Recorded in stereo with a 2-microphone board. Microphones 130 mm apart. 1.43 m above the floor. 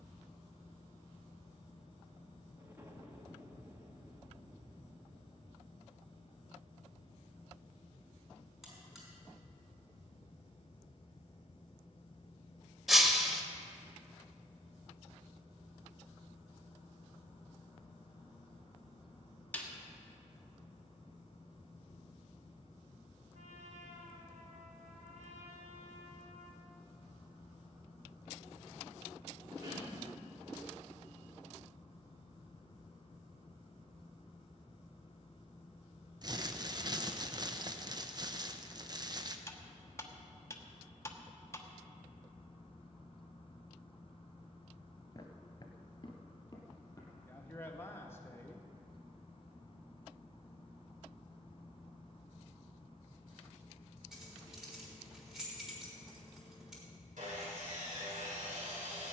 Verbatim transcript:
Here at last, eh?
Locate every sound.
2.6 s an explosion: 20° right (ahead or behind), 1.5 m
8.6 s a buzzer: 5° right (ahead or behind), 4 m
12.9 s breaking glass: centre (ahead or behind), 1.3 m
19.5 s a snare drum: 15° left (ahead or behind), 1.9 m
23.3 s a trumpet: 75° right (ahead or behind), 4.5 m
29.6 s throat clearing: 30° right (ahead or behind), 3 m
36.2 s crumpling: 30° right (ahead or behind), 0.8 m
39.5 s cutlery clinking: 20° left (ahead or behind), 1.1 m
45.1 s footsteps: 30° left (ahead or behind), 1.6 m; by 47.1 s 25° left (ahead or behind), 3 m
47.2 s a man speaking: 20° left (ahead or behind), 1.6 m
54.1 s keys jangling: 5° right (ahead or behind), 4 m
57.2 s sawing: 75° right (ahead or behind), 4.5 m